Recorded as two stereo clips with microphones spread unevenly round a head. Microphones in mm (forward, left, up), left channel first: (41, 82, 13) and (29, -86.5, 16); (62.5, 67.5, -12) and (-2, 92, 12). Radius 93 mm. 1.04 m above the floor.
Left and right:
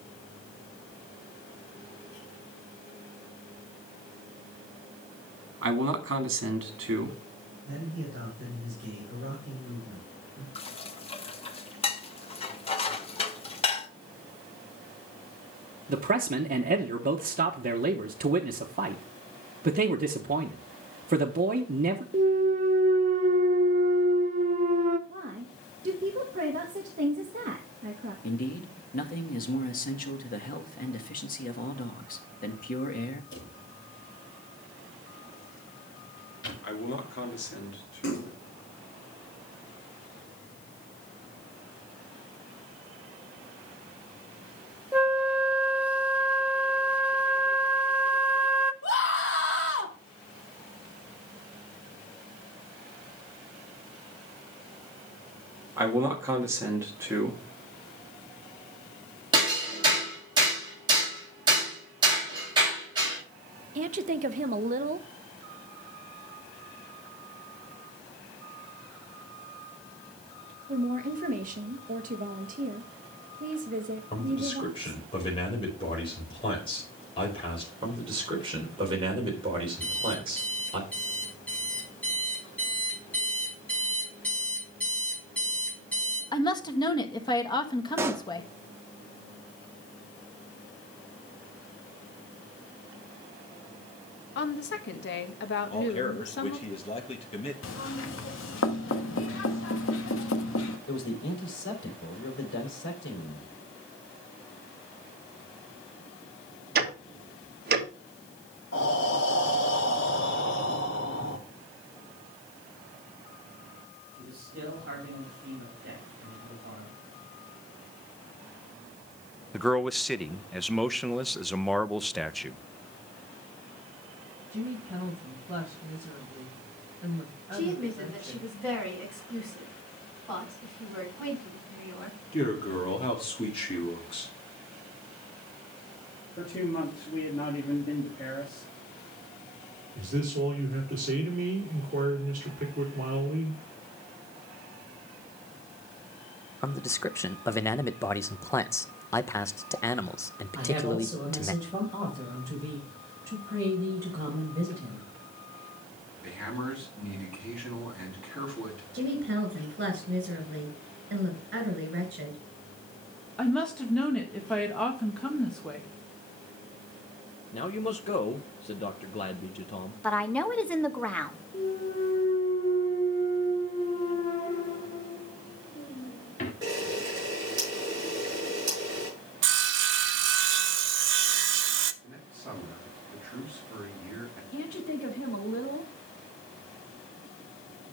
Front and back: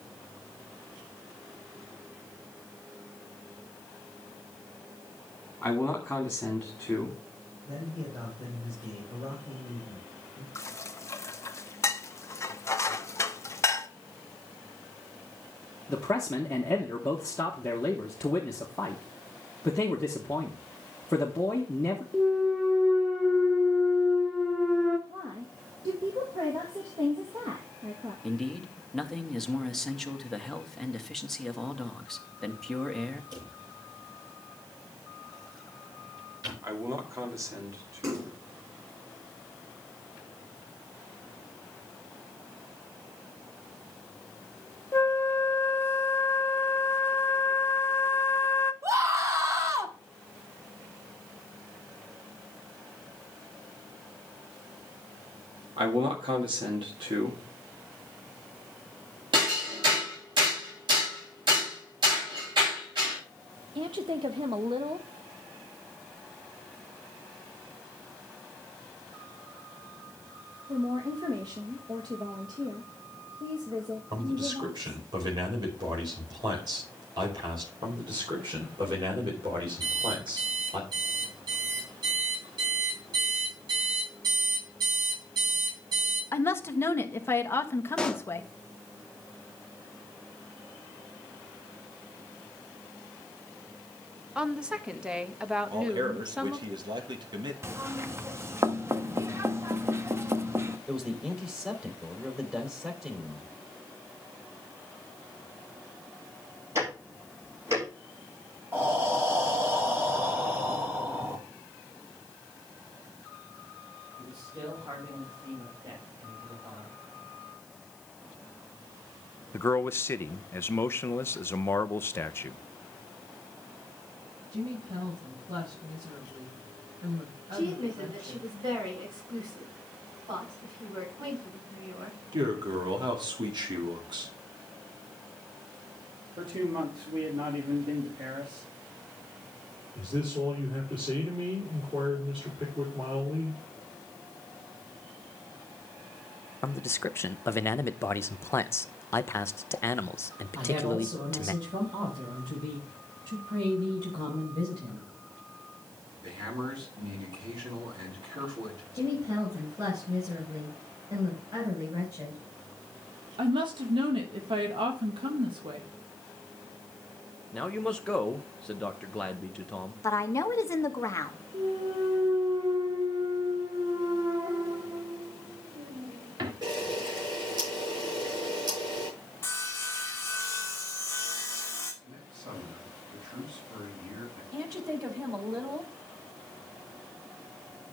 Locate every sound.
5.6 s a man speaking: 105° right, 1.8 m
7.7 s a man speaking: 140° right, 4 m
10.6 s dishes clattering: 30° left, 1.0 m
15.9 s a man speaking: 75° right, 1.0 m
22.1 s a clunk: 135° right, 0.5 m
25.1 s a woman speaking: 140° right, 1.5 m
28.2 s a man speaking: 55° left, 1.8 m
33.3 s a drawer: 160° left, 5 m
36.6 s a man speaking: 115° left, 3 m
38.0 s a splash: 125° left, 4 m
44.9 s a flute: 15° right, 0.7 m
48.8 s a scream: 115° left, 2 m
55.8 s a man speaking: 170° right, 1.8 m
59.3 s hammering: 165° right, 6.5 m
63.8 s a woman speaking: 145° right, 0.6 m
70.7 s a woman speaking: 135° right, 1.2 m
74.1 s a man speaking: 150° left, 5 m
77.8 s a man speaking: 160° right, 3 m
79.8 s an alarm clock: 170° left, 5.5 m
86.3 s a woman speaking: 20° left, 1.3 m
88.0 s a pop: 140° right, 0.5 m
94.3 s a woman speaking: 75° left, 1.2 m
95.7 s a man speaking: 140° left, 1.6 m
97.6 s knocking: 105° left, 1.1 m
100.9 s a man speaking: 90° left, 3 m
106.8 s ticking: 125° right, 1.4 m
108.7 s breathing: 95° left, 2.5 m
114.2 s a man speaking: 135° right, 4 m
119.5 s a man speaking: 5° right, 0.6 m
124.5 s a woman speaking: 170° right, 5.5 m
127.5 s a woman speaking: straight behind, 7 m
132.3 s a man speaking: 150° left, 2.5 m
136.4 s a man speaking: 155° left, 2.5 m
139.9 s a man speaking: 140° right, 3 m
146.6 s a man speaking: 15° left, 0.7 m
150.5 s a man speaking: 170° right, 5.5 m
156.2 s a man speaking: straight behind, 7 m
158.9 s a woman speaking: 135° right, 5 m
163.4 s a woman speaking: 170° left, 1.2 m
167.5 s a man speaking: 45° left, 0.8 m
170.0 s a woman speaking: 5° left, 1.3 m
171.5 s a clunk: 145° left, 1.4 m
176.6 s a camera shutter: 165° right, 6.5 m
179.4 s sawing: 90° right, 0.7 m
182.0 s a man speaking: 175° right, 7 m
184.5 s a woman speaking: 130° left, 3.5 m